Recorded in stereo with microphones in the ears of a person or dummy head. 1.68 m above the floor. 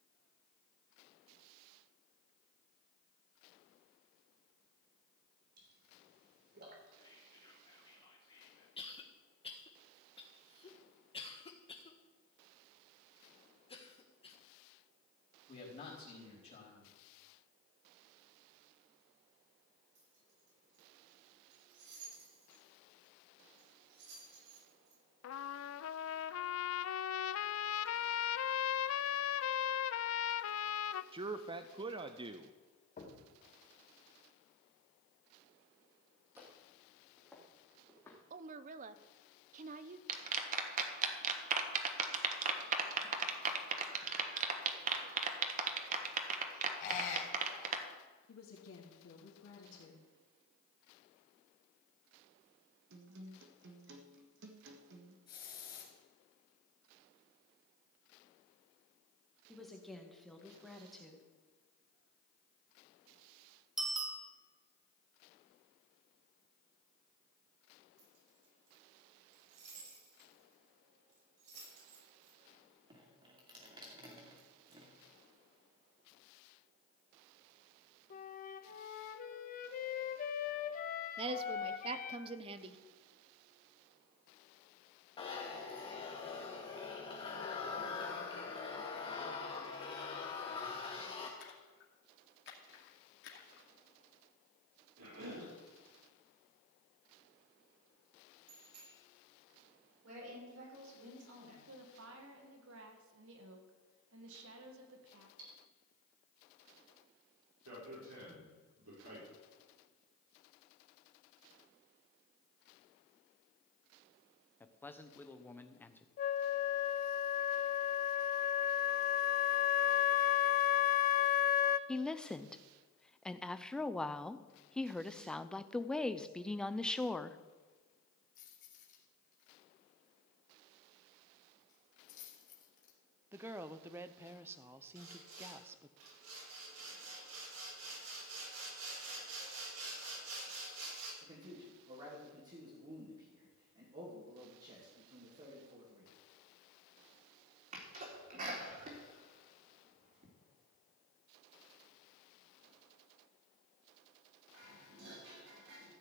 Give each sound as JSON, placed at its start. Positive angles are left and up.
{"t": 5.6, "sound": "a pop", "side_deg": -45, "distance_m": 3.0}
{"t": 7.0, "sound": "whispering", "side_deg": 25, "distance_m": 3.5}
{"t": 8.8, "sound": "a cough", "side_deg": 30, "distance_m": 1.6}
{"t": 15.5, "sound": "a man speaking", "side_deg": 35, "distance_m": 4.5}
{"t": 19.9, "sound": "keys jangling", "side_deg": -75, "distance_m": 8.0}
{"t": 25.2, "sound": "a trumpet", "side_deg": 80, "distance_m": 0.5}
{"t": 31.1, "sound": "a man speaking", "side_deg": -25, "distance_m": 0.5}
{"t": 33.0, "sound": "a thud", "side_deg": 40, "distance_m": 2.5}
{"t": 36.4, "sound": "footsteps", "side_deg": -5, "distance_m": 3.5}
{"t": 38.3, "sound": "a woman speaking", "side_deg": -50, "distance_m": 0.8}
{"t": 40.1, "sound": "a clap", "side_deg": -50, "distance_m": 1.5}
{"t": 46.8, "sound": "a squeak", "side_deg": 40, "distance_m": 3.5}
{"t": 48.3, "sound": "a woman speaking", "side_deg": 75, "distance_m": 3.0}
{"t": 52.9, "sound": "a guitar", "side_deg": -55, "distance_m": 1.8}
{"t": 55.3, "sound": "a hiss", "side_deg": 30, "distance_m": 4.5}
{"t": 59.5, "sound": "a woman speaking", "side_deg": 5, "distance_m": 1.9}
{"t": 63.8, "sound": "a bicycle bell", "side_deg": -5, "distance_m": 2.5}
{"t": 68.0, "sound": "keys jangling", "side_deg": -85, "distance_m": 6.0}
{"t": 72.9, "sound": "dripping", "side_deg": -20, "distance_m": 2.5}
{"t": 78.1, "sound": "a flute", "side_deg": 45, "distance_m": 1.3}
{"t": 81.2, "sound": "a woman speaking", "side_deg": -35, "distance_m": 0.9}
{"t": 85.2, "sound": "a zipper", "side_deg": 30, "distance_m": 2.0}
{"t": 91.4, "sound": "a splash", "side_deg": 65, "distance_m": 2.5}
{"t": 95.0, "sound": "a cough", "side_deg": -85, "distance_m": 7.0}
{"t": 98.5, "sound": "a bicycle bell", "side_deg": -80, "distance_m": 6.0}
{"t": 100.0, "sound": "a woman speaking", "side_deg": -85, "distance_m": 6.5}
{"t": 101.7, "sound": "a woman speaking", "side_deg": -70, "distance_m": 1.9}
{"t": 105.4, "sound": "cutlery clinking", "side_deg": -60, "distance_m": 4.5}
{"t": 107.7, "sound": "a man speaking", "side_deg": -75, "distance_m": 5.0}
{"t": 114.6, "sound": "a man speaking", "side_deg": 15, "distance_m": 1.1}
{"t": 116.2, "sound": "a flute", "side_deg": 50, "distance_m": 0.5}
{"t": 121.9, "sound": "a woman speaking", "side_deg": 5, "distance_m": 0.7}
{"t": 128.3, "sound": "keys jangling", "side_deg": 50, "distance_m": 2.0}
{"t": 133.3, "sound": "a woman speaking", "side_deg": -20, "distance_m": 0.8}
{"t": 134.9, "sound": "sawing", "side_deg": -85, "distance_m": 6.5}
{"t": 141.2, "sound": "a man speaking", "side_deg": -35, "distance_m": 3.0}
{"t": 147.7, "sound": "a sneeze", "side_deg": -35, "distance_m": 4.0}
{"t": 154.5, "sound": "dishes clattering", "side_deg": -70, "distance_m": 7.5}